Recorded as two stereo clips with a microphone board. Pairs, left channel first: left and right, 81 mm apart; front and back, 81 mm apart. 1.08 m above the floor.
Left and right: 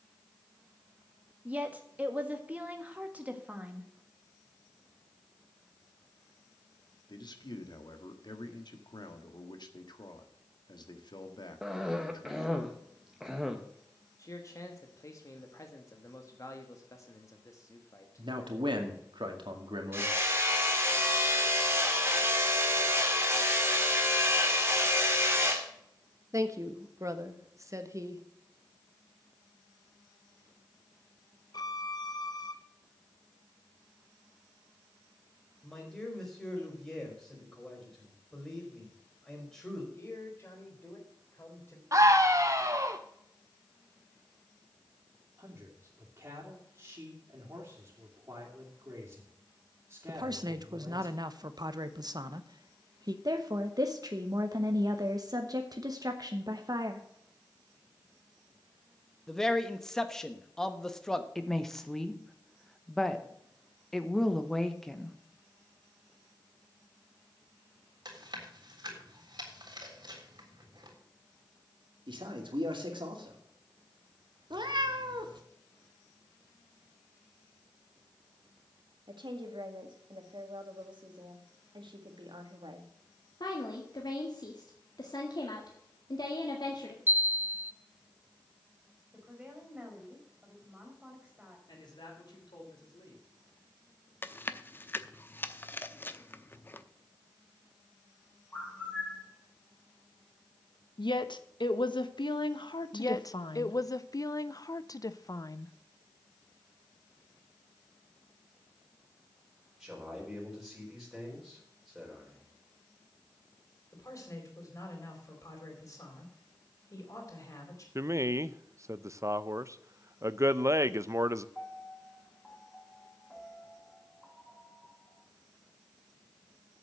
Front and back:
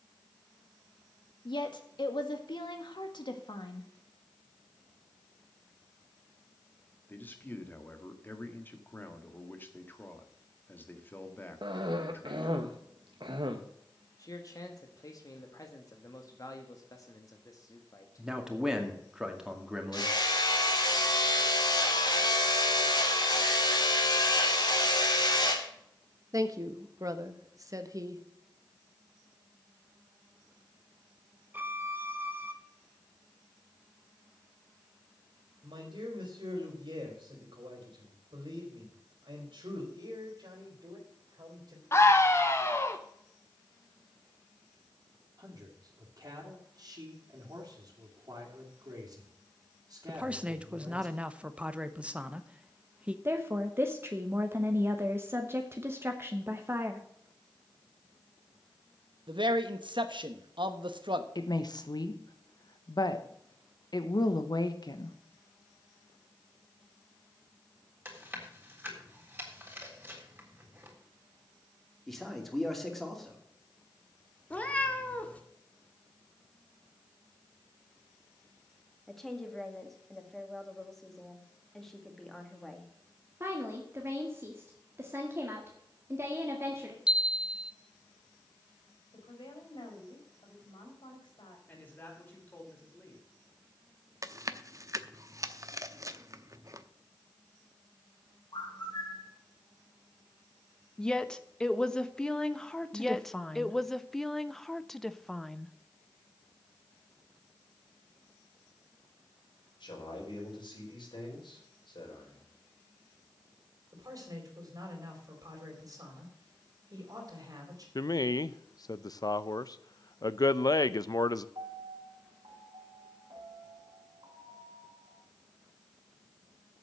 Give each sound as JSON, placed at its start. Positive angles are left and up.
{"t": 1.4, "sound": "a woman speaking", "azimuth_deg": -20, "distance_m": 1.7}
{"t": 7.1, "sound": "a man speaking", "azimuth_deg": 65, "distance_m": 1.7}
{"t": 11.6, "sound": "a cough", "azimuth_deg": -175, "distance_m": 1.0}
{"t": 14.2, "sound": "a man speaking", "azimuth_deg": 45, "distance_m": 1.5}
{"t": 18.2, "sound": "a man speaking", "azimuth_deg": -100, "distance_m": 2.0}
{"t": 19.9, "sound": "hammering", "azimuth_deg": -30, "distance_m": 2.0}
{"t": 26.3, "sound": "a woman speaking", "azimuth_deg": -140, "distance_m": 1.3}
{"t": 31.5, "sound": "a violin", "azimuth_deg": 115, "distance_m": 0.9}
{"t": 35.6, "sound": "a man speaking", "azimuth_deg": 170, "distance_m": 3.0}
{"t": 39.9, "sound": "a man speaking", "azimuth_deg": 155, "distance_m": 3.5}
{"t": 41.9, "sound": "a scream", "azimuth_deg": -50, "distance_m": 0.9}
{"t": 45.4, "sound": "a man speaking", "azimuth_deg": -145, "distance_m": 2.5}
{"t": 50.1, "sound": "a man speaking", "azimuth_deg": -110, "distance_m": 0.9}
{"t": 53.2, "sound": "a woman speaking", "azimuth_deg": -125, "distance_m": 1.0}
{"t": 59.3, "sound": "a man speaking", "azimuth_deg": 175, "distance_m": 1.1}
{"t": 61.4, "sound": "a woman speaking", "azimuth_deg": 5, "distance_m": 1.2}
{"t": 68.0, "sound": "chewing", "azimuth_deg": -115, "distance_m": 3.5}
{"t": 72.1, "sound": "a man speaking", "azimuth_deg": -90, "distance_m": 2.5}
{"t": 74.5, "sound": "a cat meowing", "azimuth_deg": -75, "distance_m": 1.5}
{"t": 79.1, "sound": "a woman speaking", "azimuth_deg": -90, "distance_m": 2.0}
{"t": 83.4, "sound": "a woman speaking", "azimuth_deg": 120, "distance_m": 1.8}
{"t": 87.1, "sound": "a chime", "azimuth_deg": -115, "distance_m": 0.6}
{"t": 89.1, "sound": "a woman speaking", "azimuth_deg": -15, "distance_m": 4.5}
{"t": 91.7, "sound": "a man speaking", "azimuth_deg": 65, "distance_m": 5.0}
{"t": 94.2, "sound": "chewing", "azimuth_deg": 145, "distance_m": 0.7}
{"t": 98.5, "sound": "a bird", "azimuth_deg": 15, "distance_m": 4.0}
{"t": 101.0, "sound": "a woman speaking", "azimuth_deg": 80, "distance_m": 1.0}
{"t": 102.9, "sound": "a woman speaking", "azimuth_deg": 85, "distance_m": 0.6}
{"t": 109.8, "sound": "a man speaking", "azimuth_deg": 0, "distance_m": 4.5}
{"t": 113.9, "sound": "a man speaking", "azimuth_deg": 135, "distance_m": 4.5}
{"t": 118.0, "sound": "a man speaking", "azimuth_deg": -40, "distance_m": 0.5}
{"t": 121.5, "sound": "a piano", "azimuth_deg": 175, "distance_m": 3.0}